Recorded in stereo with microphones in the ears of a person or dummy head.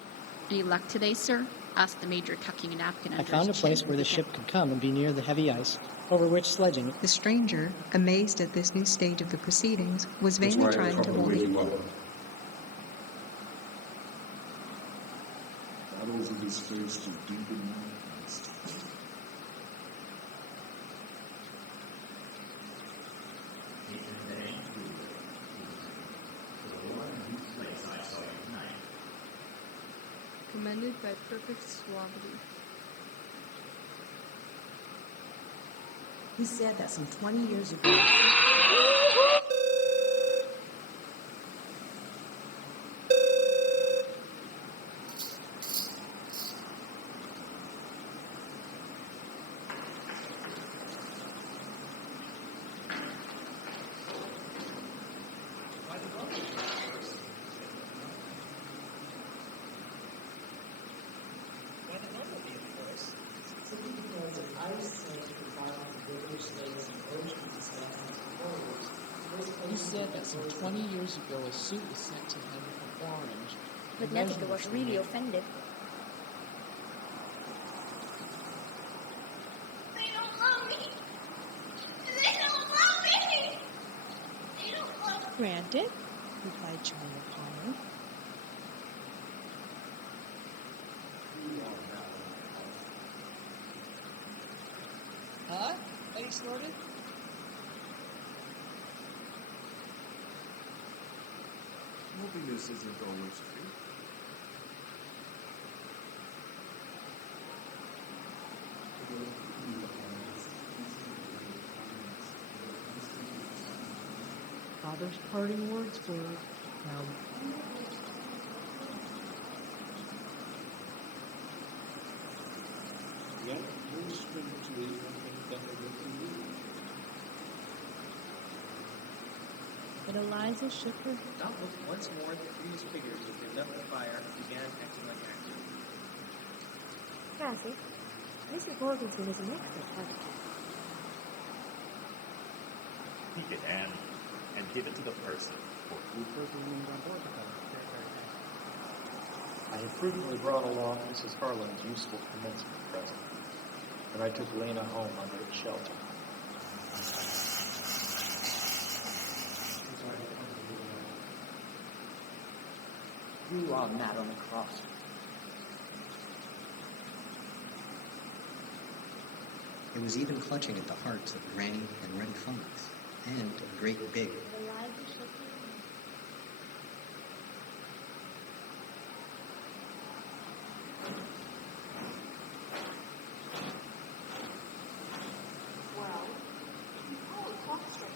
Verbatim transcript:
Any luck today, sir? Asked the Major, tucking a napkin under his chin. I found a place where the ship could come and be near the heavy ice, over which sledging... The stranger, amazed at this new stage of the proceedings, was vainly trying to warn him. Well. Battles in this space to deepen my past. Commended by perfect suavity. He said that some twenty years ago. He said that some twenty years ago a suit was sent to him from Orange. But Netika was really offended. They don't love me! They don't love me! They don't love me! Granted, replied Charlie O'Connor. Huh? Eddie snorted. Happiness isn't always true. Father's parting words were, now, yet no strength to leave nothing better than you. But Eliza shook her head. Once more, the fused figures with their left fire began acting like actors. Cassie, Mister Morganson is an expert hunter. He can hand and give it to the person for who personally remains on board. I had prudently brought along Missus Harlan's useful commencement present, and I took Lena home under its shelter. You are mad on the cross. It was even clutching at the hearts of Granny and Red Fungus, and a great big. Well, you call it cross-stretching.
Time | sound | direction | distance
0.5 | a woman speaking | 65° left (ahead or behind) | 0.6 m
3.2 | a man speaking | 40° left (ahead or behind) | 0.7 m
7.0 | a woman speaking | 60° left (ahead or behind) | 0.6 m
10.4 | a man speaking | 85° left | 4.5 m
15.9 | a man speaking | 45° right (ahead or behind) | 2.5 m
18.6 | a snare drum | 70° right (ahead or behind) | 7.5 m
23.9 | a man speaking | 60° left (ahead or behind) | 8.5 m
30.5 | a woman speaking | 80° left | 0.7 m
36.4 | a woman speaking | 80° left | 1.0 m
37.8 | a splash | 10° left (ahead or behind) | 0.6 m
39.5 | a phone ringing | 45° right (ahead or behind) | 1.1 m
45.1 | cutlery clinking | 30° right (ahead or behind) | 2.5 m
49.7 | running footsteps | 70° left (ahead or behind) | 7.5 m
55.8 | a man speaking | 5° right (ahead or behind) | 9.5 m
61.9 | a man speaking | 40° right (ahead or behind) | 3.5 m
63.6 | a woman speaking | 35° right (ahead or behind) | 7 m
69.7 | a woman speaking | 35° left (ahead or behind) | 1.8 m
74.0 | a woman speaking | 45° left (ahead or behind) | 0.7 m
80.0 | crying | 45° left (ahead or behind) | 3.5 m
85.4 | a woman speaking | 45° right (ahead or behind) | 0.5 m
91.3 | a man speaking | 85° left | 6.5 m
95.5 | a woman speaking | 25° right (ahead or behind) | 1.6 m
102.1 | a man speaking | 60° left (ahead or behind) | 1.7 m
109.0 | a man speaking | 60° left (ahead or behind) | 7 m
114.8 | a woman speaking | 5° right (ahead or behind) | 1.1 m
117.3 | a woman speaking | 25° right (ahead or behind) | 9.5 m
123.4 | a man speaking | 35° right (ahead or behind) | 3 m
130.1 | a woman speaking | 75° right (ahead or behind) | 0.6 m
131.4 | a man speaking | 55° left (ahead or behind) | 2.5 m
137.4 | a woman speaking | 5° right (ahead or behind) | 1.4 m
143.3 | a man speaking | 20° left (ahead or behind) | 2.5 m
146.3 | a man speaking | 55° right (ahead or behind) | 0.9 m
149.7 | a man speaking | 5° right (ahead or behind) | 3 m
156.6 | crumpling | 15° left (ahead or behind) | 6.5 m
159.8 | a man speaking | 45° left (ahead or behind) | 10 m
163.5 | a man speaking | 30° left (ahead or behind) | 1.4 m
169.9 | a man speaking | 65° left (ahead or behind) | 2 m
174.4 | a woman speaking | 20° left (ahead or behind) | 3 m
181.0 | footsteps | 40° left (ahead or behind) | 9.5 m
185.9 | a woman speaking | 15° left (ahead or behind) | 5 m